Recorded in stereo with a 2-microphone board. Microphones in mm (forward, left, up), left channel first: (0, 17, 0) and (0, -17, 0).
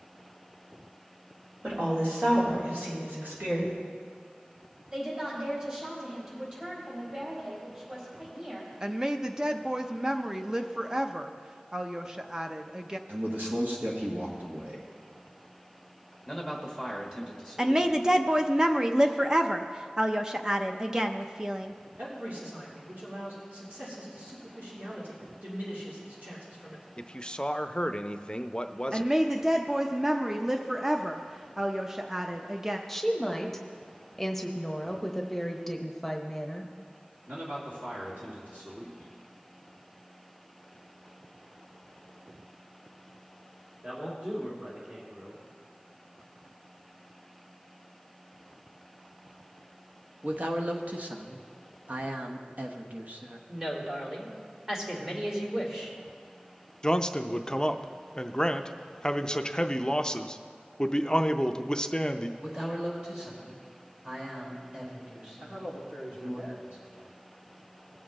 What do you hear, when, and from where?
1.6 s a woman speaking: 70° right (ahead or behind), 4 m; by 3.8 s 80° right, 3.5 m
4.9 s a woman speaking: 30° right (ahead or behind), 4.5 m
8.8 s a woman speaking: 20° right (ahead or behind), 0.6 m
13.1 s a man speaking: 60° right (ahead or behind), 1.4 m
16.3 s a man speaking: 15° right (ahead or behind), 1.3 m
17.6 s a woman speaking: 20° right (ahead or behind), 0.6 m
22.0 s a man speaking: 75° right (ahead or behind), 3 m
27.0 s a man speaking: 25° left (ahead or behind), 0.5 m
28.9 s a woman speaking: 15° right (ahead or behind), 0.6 m
32.9 s a woman speaking: 5° left (ahead or behind), 1.0 m
37.3 s a man speaking: 60° right (ahead or behind), 2 m
43.8 s a man speaking: 50° right (ahead or behind), 2.5 m
50.2 s a man speaking: 50° right (ahead or behind), 0.9 m
53.5 s a woman speaking: 15° right (ahead or behind), 2 m
56.8 s a man speaking: 20° left (ahead or behind), 0.5 m
62.4 s a man speaking: 35° right (ahead or behind), 4.5 m
65.4 s a man speaking: 50° right (ahead or behind), 2.5 m